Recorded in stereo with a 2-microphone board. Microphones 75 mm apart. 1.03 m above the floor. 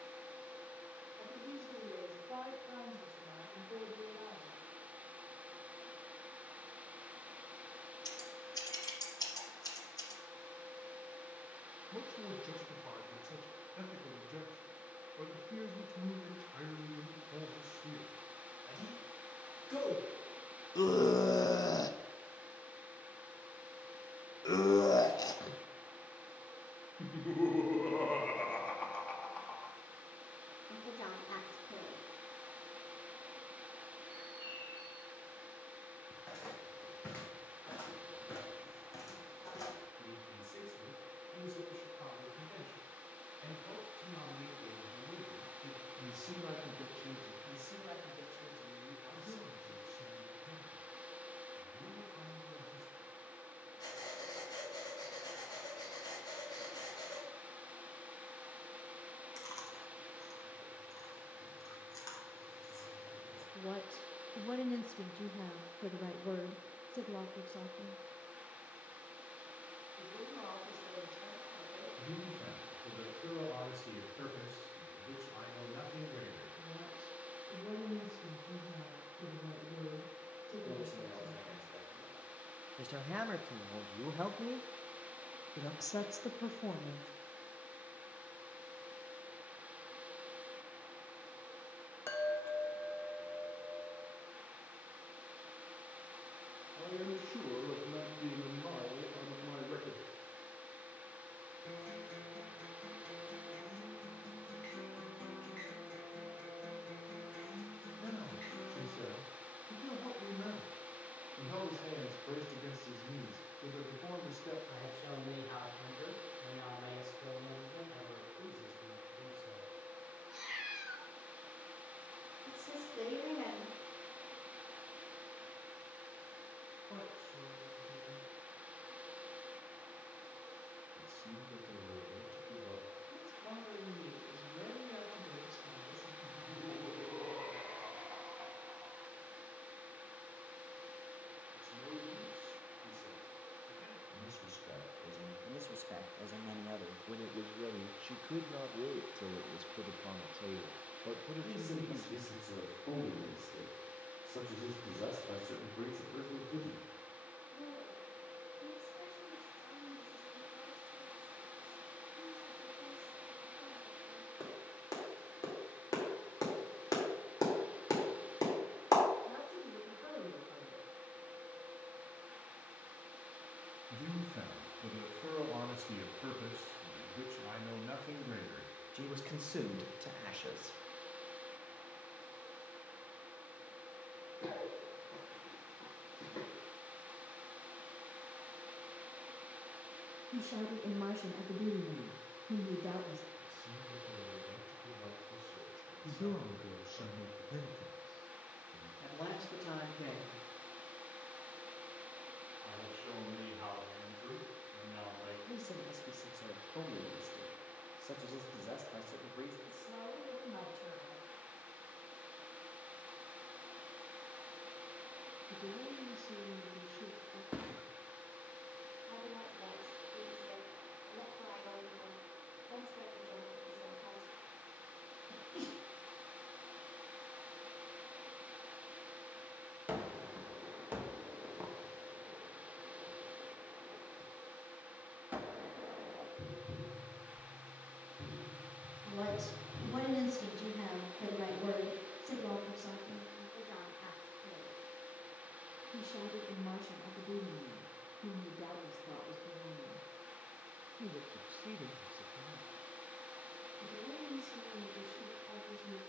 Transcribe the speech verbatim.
I could easily raise five pounds this amount and board you around. Much more justified than such ethical objection are the fears which move entirely in the causal sphere. Ready? Go! Ugh. Ugh. Uncle John acts silly. In eighteen sixty, he was at the Chicago Convention and helped to nominate Abraham Lincoln in the civil act of get changed in the civil act of get changed in the House. There are jokes in the paper. You will find your husband. What, what an instinct you have for the right word, said Lockwood softly. The rumor offers their intent are great. Duly found, with a thorough honesty of purpose, of which I know nothing whatever. What, what an instinct you have for the right word, said Lockwood. Mister Hammerton, won't you help me? It upsets the performance. I am sure of not being a mile out of my reckoning. Now, she said, could you help me mount? He held his hands braced against his knees so that they formed a step. I have shown thee how to enter, and thou mayest go in whenever it pleases thee to do so. Is his bathing in? Quite sure, Uncle David. It seemed that they were about to give up. What's bothering me is where we are to go to spend this evening. It's no use, he said. I can't. In this respect, as in... In this respect, as in many others. When it was ready, she could not wait till it was put upon a table, but put a few leaves into... of holiness, that, such as is possessed by certain breeds of earthly pigeon. Lord, the expression which John uses in regard to your descendants means that they also have gone their own way. Perhaps it is a companion hunger. Duly found, with a thorough honesty of purpose, than which I know nothing greater. She was consumed to ashes. He shouted in Martian at the duty man, whom he doubtless... It seemed that they were about to give up the search when the Durango shall make penitence. At last the time came. I have shown thee how to enter, and now make... He said it must be some sort of homing instinct, such as is possessed by certain breeds. The slow little mud turtle. The delay in the sailing of their ship up... Have you not legs, baby stick, and let fly while you come. Then spread the joint with the sail kite. What, what an instinct you have for the right word, said Lockwood softly. Uncle John acts silly. He shouted in Martian at the duty man, whom he doubtless thought was behind them. He looked exceedingly surprised. The delay in the sailing of their ship offers me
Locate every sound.
1.2 s a woman speaking: 25° right (ahead or behind), 3 m; by 4.6 s 60° right (ahead or behind), 2.5 m
8.1 s scissors: 65° left (ahead or behind), 2 m
11.9 s a man speaking: 10° right (ahead or behind), 1.3 m
18.7 s a man speaking: 10° right (ahead or behind), 3.5 m
20.8 s a scream: 65° left (ahead or behind), 0.8 m
27.0 s laughter: 15° left (ahead or behind), 1.3 m
30.7 s a woman speaking: 75° left (ahead or behind), 1.6 m
34.1 s a bird: 35° left (ahead or behind), 4.5 m
36.1 s footsteps: 5° left (ahead or behind), 3 m; by 39.9 s 60° left (ahead or behind), 2 m
40.0 s a man speaking: 20° left (ahead or behind), 4.5 m
46.0 s a man speaking: 10° right (ahead or behind), 1.3 m
47.4 s a man speaking: 30° right (ahead or behind), 2.5 m
49.1 s a man speaking: 55° left (ahead or behind), 3.5 m
53.8 s breathing: 65° left (ahead or behind), 3 m
59.4 s chewing: 55° left (ahead or behind), 1.7 m
63.5 s a woman speaking: 15° left (ahead or behind), 0.8 m
70.0 s a woman speaking: 15° left (ahead or behind), 5.5 m
72.0 s a man speaking: 50° left (ahead or behind), 2.5 m
76.6 s a woman speaking: 70° left (ahead or behind), 4.5 m
80.6 s a man speaking: 30° left (ahead or behind), 3 m
82.8 s a man speaking: 15° right (ahead or behind), 0.5 m
85.6 s a woman speaking: 55° left (ahead or behind), 0.7 m
92.1 s a chime: 35° left (ahead or behind), 0.8 m
96.8 s a man speaking: 35° left (ahead or behind), 2 m
101.6 s a guitar: 25° left (ahead or behind), 3 m
108.0 s a man speaking: 40° left (ahead or behind), 1.6 m
114.7 s a man speaking: 65° left (ahead or behind), 4 m
120.3 s a cat meowing: 10° right (ahead or behind), 1.5 m
122.5 s a woman speaking: 10° left (ahead or behind), 3.5 m
126.8 s a woman speaking: 30° left (ahead or behind), 4 m
130.9 s a man speaking: 35° right (ahead or behind), 1.8 m
133.1 s a woman speaking: 50° left (ahead or behind), 3 m
136.2 s laughter: 5° left (ahead or behind), 4 m
141.5 s a man speaking: 20° left (ahead or behind), 2 m
144.1 s a man speaking: 40° left (ahead or behind), 1.7 m
145.4 s a man speaking: 35° right (ahead or behind), 0.7 m
147.1 s a man speaking: 15° right (ahead or behind), 0.5 m
151.4 s a man speaking: 80° left, 2 m
157.5 s a woman speaking: 65° left (ahead or behind), 4.5 m
164.4 s a clap: 55° left (ahead or behind), 2.5 m
169.3 s a woman speaking: 20° left (ahead or behind), 4 m
173.9 s a man speaking: 40° right (ahead or behind), 1.2 m
178.9 s a man speaking: 15° right (ahead or behind), 1.3 m
184.4 s running footsteps: 30° left (ahead or behind), 5.5 m; by 186.5 s 60° left (ahead or behind), 3.5 m
190.3 s a woman speaking: 40° right (ahead or behind), 1.1 m
193.4 s a man speaking: 30° left (ahead or behind), 4 m
196.0 s a man speaking: 70° left (ahead or behind), 1.0 m
199.0 s a man speaking: 70° left (ahead or behind), 1.5 m
202.6 s a man speaking: 20° right (ahead or behind), 3.5 m
205.5 s a man speaking: 75° left (ahead or behind), 1.7 m
209.7 s a woman speaking: 20° left (ahead or behind), 3.5 m
215.5 s a woman speaking: 10° left (ahead or behind), 1.8 m
217.5 s a thud: 20° right (ahead or behind), 0.8 m
219.1 s a woman speaking: 50° left (ahead or behind), 5 m
225.3 s a sneeze: 25° left (ahead or behind), 3.5 m
229.9 s a gunshot: 20° right (ahead or behind), 1.1 m
236.4 s tapping: 80° left, 2.5 m
239.1 s a woman speaking: 5° left (ahead or behind), 5 m
243.4 s a woman speaking: 20° left (ahead or behind), 3 m
245.9 s a woman speaking: 75° left (ahead or behind), 1.7 m
251.0 s a woman speaking: 25° right (ahead or behind), 0.6 m
253.8 s a woman speaking: centre (ahead or behind), 4 m